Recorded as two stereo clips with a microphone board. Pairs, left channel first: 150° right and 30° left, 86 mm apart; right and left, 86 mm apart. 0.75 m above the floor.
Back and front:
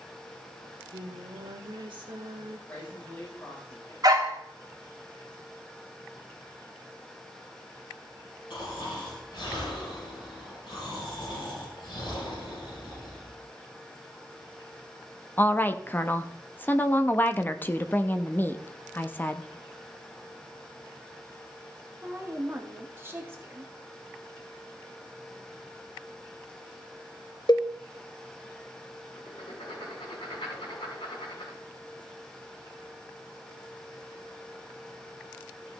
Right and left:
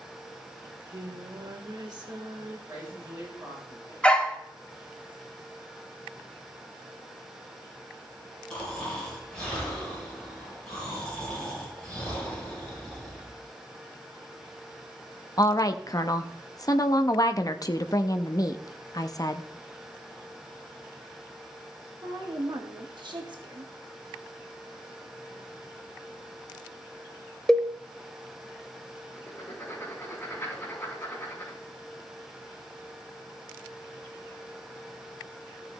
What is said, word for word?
All right, Colonel. Send along a wagon or two to bring in the meat, I said.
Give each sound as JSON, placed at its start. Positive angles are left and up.
{"t": 0.6, "sound": "singing", "azimuth_deg": 50, "distance_m": 1.6}
{"t": 2.7, "sound": "a woman speaking", "azimuth_deg": 150, "distance_m": 5.5}
{"t": 4.0, "sound": "a dog barking", "azimuth_deg": -15, "distance_m": 1.5}
{"t": 8.5, "sound": "snoring", "azimuth_deg": -170, "distance_m": 5.0}
{"t": 15.4, "sound": "a woman speaking", "azimuth_deg": -95, "distance_m": 0.5}
{"t": 22.0, "sound": "a woman speaking", "azimuth_deg": 90, "distance_m": 1.6}
{"t": 27.5, "sound": "a cowbell", "azimuth_deg": -175, "distance_m": 0.8}
{"t": 29.2, "sound": "writing", "azimuth_deg": -155, "distance_m": 4.5}